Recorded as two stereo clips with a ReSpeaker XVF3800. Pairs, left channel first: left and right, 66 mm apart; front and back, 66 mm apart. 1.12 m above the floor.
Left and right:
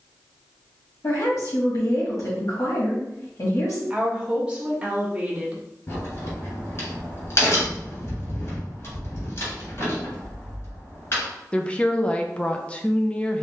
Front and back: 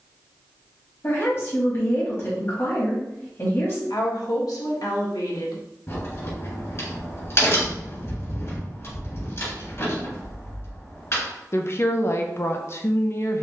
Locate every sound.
1.0 s a woman speaking: 50° left, 1.8 m
3.9 s a woman speaking: 15° right, 1.2 m
5.9 s a crack: 45° left, 2 m
11.5 s a woman speaking: 25° left, 0.5 m